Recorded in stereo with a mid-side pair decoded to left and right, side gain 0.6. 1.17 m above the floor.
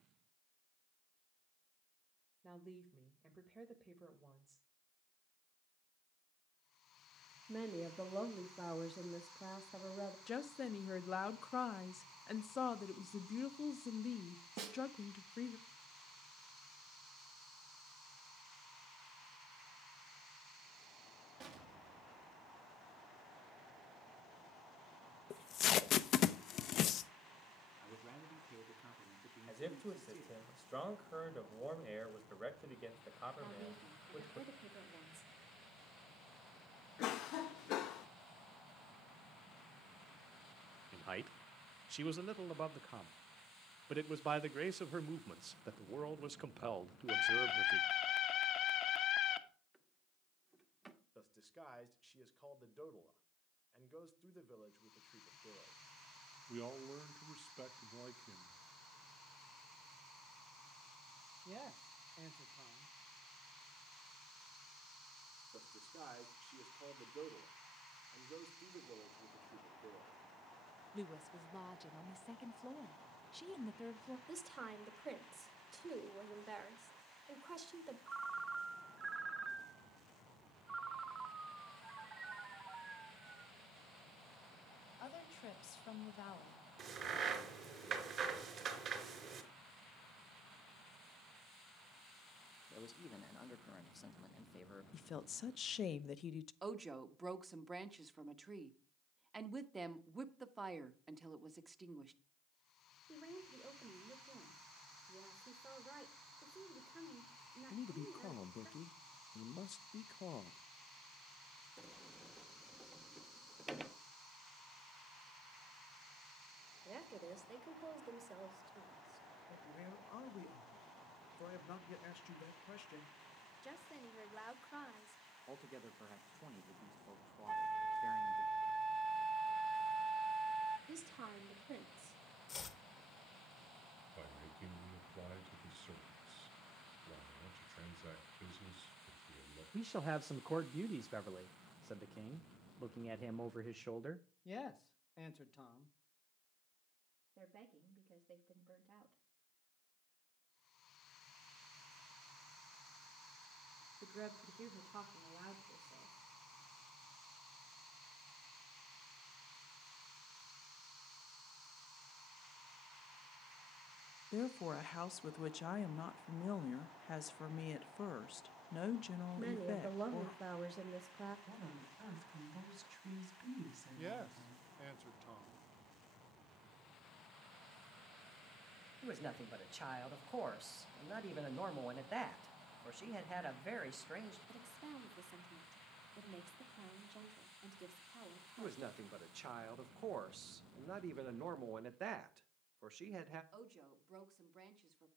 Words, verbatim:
Now leave me, and prepare the paper at once. Many of the lovely flowers in this class have a red... Just then he heard loud cries, and saw that it was the beautiful Zélie struggling to free her. As if to assist him, a strong current of warm air was directed against the copper man, which put the paper at once. In height, she was a little above the common, but it was by the grace of her movements that the world was compelled to observe her figure. Thus disguised, she is called the Dodola, and goes through the village with a troop of girls. We all learn to respect and like him. Yes, answered Tom. Thus disguised, she is called the Dodola, and goes through the village with a troop of girls. Louis was lodging on the second floor. She in the third floor. This time the prince, too, was embarrassed, and questioned the... Other trips from the valley. There was even an undercurrent of sentiment in favor of... He felt such shame that he did... Ojo broke some branches from a tree, and with them whipped the fire until it was extinguished. He ran to the opening and looked in. Yes, he felt right. It seemed to be coming... Not you need to be calm, Bookie. You must be calm. After this, they composed themselves to rest. But where are we all? For I have not yet asked you that question. Just then he heard loud cries. Altogether, perhaps twenty of these folks slaughtered, carrying into... This time, the prince. By making me apply to the servants, while I want to transact business with the elect... We shall have some court beauties, Beverly, said the king, looking at him over his shoulder. Yes, answered Tom. They're begging because they've been burnt out. The grub could hear her talking aloud to herself. Therefore, a house with which I am not familiar has for me at first no general Many effect. Many of the lovely flowers in this class. What on earth can those trees be? Said yes, answered Tom. He was nothing but a child, of course, and not even a normal one at that, for she had had a very strange... It expounds the sentiment. It makes the crown gentle and gives power. He was nothing but a child, of course, and not even a normal one at that, for she had had... Ojo broke some branches from...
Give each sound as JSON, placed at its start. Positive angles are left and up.
{"t": 2.4, "sound": "a woman speaking", "azimuth_deg": -20, "distance_m": 1.6}
{"t": 7.5, "sound": "a woman speaking", "azimuth_deg": -10, "distance_m": 1.0}
{"t": 10.3, "sound": "a woman speaking", "azimuth_deg": 35, "distance_m": 0.8}
{"t": 14.6, "sound": "a snare drum", "azimuth_deg": -70, "distance_m": 2.0}
{"t": 21.4, "sound": "an explosion", "azimuth_deg": -50, "distance_m": 2.0}
{"t": 25.3, "sound": "tape being pulled", "azimuth_deg": 55, "distance_m": 0.7}
{"t": 27.8, "sound": "a man speaking", "azimuth_deg": -35, "distance_m": 2.5}
{"t": 29.5, "sound": "a man speaking", "azimuth_deg": -10, "distance_m": 1.5}
{"t": 33.4, "sound": "a woman speaking", "azimuth_deg": -50, "distance_m": 2.5}
{"t": 37.0, "sound": "a cough", "azimuth_deg": 60, "distance_m": 0.8}
{"t": 40.9, "sound": "a man speaking", "azimuth_deg": -35, "distance_m": 0.7}
{"t": 47.1, "sound": "a scream", "azimuth_deg": 55, "distance_m": 1.0}
{"t": 49.7, "sound": "a drawer", "azimuth_deg": -20, "distance_m": 1.3}
{"t": 51.1, "sound": "a man speaking", "azimuth_deg": -10, "distance_m": 1.4}
{"t": 56.5, "sound": "a man speaking", "azimuth_deg": -30, "distance_m": 0.9}
{"t": 61.5, "sound": "a man speaking", "azimuth_deg": -35, "distance_m": 0.7}
{"t": 65.5, "sound": "a man speaking", "azimuth_deg": -65, "distance_m": 2.5}
{"t": 70.9, "sound": "a woman speaking", "azimuth_deg": 5, "distance_m": 0.7}
{"t": 74.3, "sound": "a woman speaking", "azimuth_deg": -30, "distance_m": 1.7}
{"t": 78.1, "sound": "a ringtone", "azimuth_deg": -25, "distance_m": 1.0}
{"t": 85.0, "sound": "a woman speaking", "azimuth_deg": 65, "distance_m": 1.4}
{"t": 86.8, "sound": "a crack", "azimuth_deg": -50, "distance_m": 3.5}
{"t": 92.7, "sound": "a man speaking", "azimuth_deg": 25, "distance_m": 0.8}
{"t": 94.9, "sound": "a woman speaking", "azimuth_deg": 45, "distance_m": 0.7}
{"t": 96.6, "sound": "a woman speaking", "azimuth_deg": -20, "distance_m": 1.3}
{"t": 103.1, "sound": "a woman speaking", "azimuth_deg": -25, "distance_m": 1.6}
{"t": 107.7, "sound": "a man speaking", "azimuth_deg": 50, "distance_m": 0.6}
{"t": 111.8, "sound": "a sliding door", "azimuth_deg": -10, "distance_m": 0.9}
{"t": 116.8, "sound": "a woman speaking", "azimuth_deg": -35, "distance_m": 2.0}
{"t": 119.5, "sound": "a man speaking", "azimuth_deg": 65, "distance_m": 1.3}
{"t": 123.6, "sound": "a woman speaking", "azimuth_deg": -10, "distance_m": 1.2}
{"t": 125.5, "sound": "a man speaking", "azimuth_deg": -20, "distance_m": 0.8}
{"t": 127.5, "sound": "a flute", "azimuth_deg": -25, "distance_m": 0.8}
{"t": 130.9, "sound": "a woman speaking", "azimuth_deg": -65, "distance_m": 2.5}
{"t": 132.5, "sound": "chopping", "azimuth_deg": 30, "distance_m": 1.1}
{"t": 134.2, "sound": "a man speaking", "azimuth_deg": -40, "distance_m": 3.5}
{"t": 139.7, "sound": "a man speaking", "azimuth_deg": -20, "distance_m": 0.6}
{"t": 144.4, "sound": "a man speaking", "azimuth_deg": 25, "distance_m": 0.8}
{"t": 147.4, "sound": "a woman speaking", "azimuth_deg": -55, "distance_m": 2.0}
{"t": 154.0, "sound": "a woman speaking", "azimuth_deg": -65, "distance_m": 2.0}
{"t": 164.3, "sound": "a woman speaking", "azimuth_deg": 45, "distance_m": 0.7}
{"t": 169.4, "sound": "a woman speaking", "azimuth_deg": -25, "distance_m": 1.2}
{"t": 171.5, "sound": "a woman speaking", "azimuth_deg": -45, "distance_m": 3.5}
{"t": 174.0, "sound": "a man speaking", "azimuth_deg": -30, "distance_m": 0.6}
{"t": 179.0, "sound": "a man speaking", "azimuth_deg": -20, "distance_m": 1.7}
{"t": 184.5, "sound": "a woman speaking", "azimuth_deg": -45, "distance_m": 2.0}
{"t": 188.6, "sound": "a man speaking", "azimuth_deg": -55, "distance_m": 1.2}
{"t": 193.5, "sound": "a woman speaking", "azimuth_deg": -55, "distance_m": 2.0}